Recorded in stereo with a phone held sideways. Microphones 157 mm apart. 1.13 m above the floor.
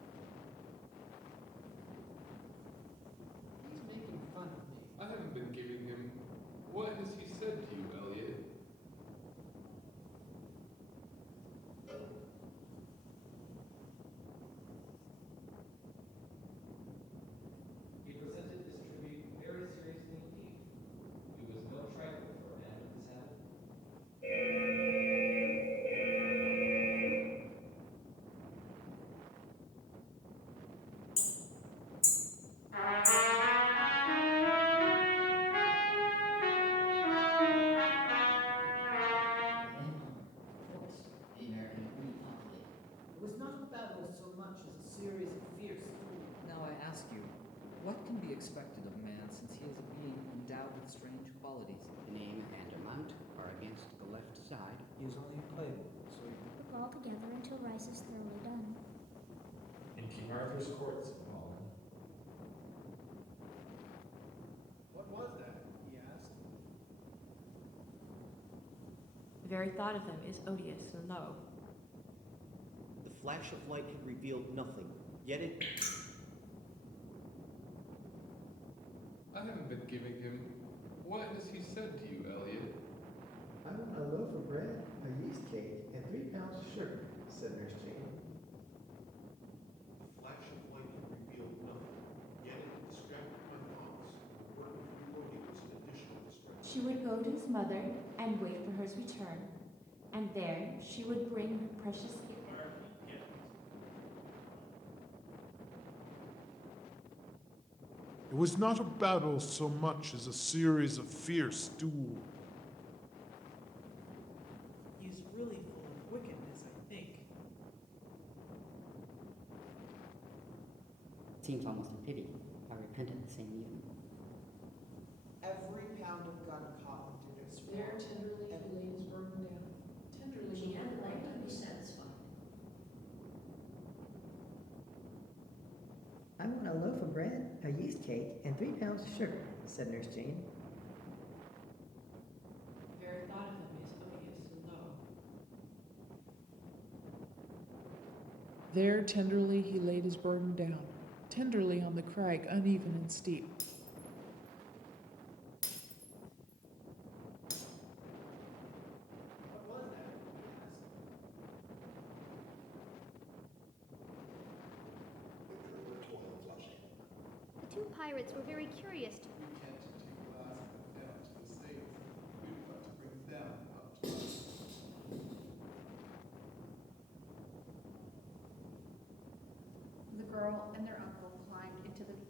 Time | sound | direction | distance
3.6 | a woman speaking | 30° right (ahead or behind) | 2 m
5.0 | a man speaking | 40° right (ahead or behind) | 2.5 m
11.9 | a cowbell | 5° right (ahead or behind) | 2 m
18.0 | a man speaking | 55° left (ahead or behind) | 6 m
24.2 | an alarm | 70° left (ahead or behind) | 6.5 m
31.2 | hammering | 60° left (ahead or behind) | 3.5 m
32.7 | a trumpet | 80° left | 4 m
39.6 | a man speaking | 60° left (ahead or behind) | 5.5 m
43.1 | a man speaking | 30° right (ahead or behind) | 2 m
46.5 | a man speaking | 60° left (ahead or behind) | 1.0 m
52.0 | a man speaking | 40° right (ahead or behind) | 0.8 m
55.0 | a man speaking | 35° left (ahead or behind) | 1.6 m
56.6 | a woman speaking | 70° right (ahead or behind) | 0.9 m
60.0 | a man speaking | 80° left | 5.5 m
64.9 | a man speaking | 75° right (ahead or behind) | 2 m
69.4 | a woman speaking | 10° left (ahead or behind) | 1.0 m
73.0 | a man speaking | 50° right (ahead or behind) | 1.0 m
75.6 | dripping | 60° left (ahead or behind) | 4 m
79.3 | a man speaking | 60° left (ahead or behind) | 2.0 m
83.6 | a man speaking | 40° right (ahead or behind) | 2 m
90.0 | a man speaking | 70° left (ahead or behind) | 3.5 m
96.6 | a woman speaking | 15° right (ahead or behind) | 1.4 m
102.4 | a man speaking | 65° left (ahead or behind) | 7 m
108.3 | a man speaking | centre (ahead or behind) | 0.5 m
115.0 | a woman speaking | 55° left (ahead or behind) | 1.5 m
121.4 | a man speaking | 45° right (ahead or behind) | 1.1 m
125.4 | a woman speaking | 50° right (ahead or behind) | 2.5 m
127.7 | a woman speaking | 80° left | 5 m
130.5 | a woman speaking | 60° left (ahead or behind) | 4 m
136.4 | a man speaking | 60° left (ahead or behind) | 0.9 m
142.9 | a woman speaking | 60° right (ahead or behind) | 3 m
148.7 | a woman speaking | 60° right (ahead or behind) | 0.5 m
153.6 | breaking glass | 25° left (ahead or behind) | 1.4 m
159.5 | a man speaking | 60° left (ahead or behind) | 4 m
165.5 | a toilet flushing | 75° right (ahead or behind) | 3.5 m
167.6 | a woman speaking | 5° right (ahead or behind) | 0.6 m
169.4 | a woman speaking | 65° right (ahead or behind) | 3.5 m
174.0 | writing | 55° left (ahead or behind) | 3.5 m
180.1 | a woman speaking | 60° right (ahead or behind) | 1.7 m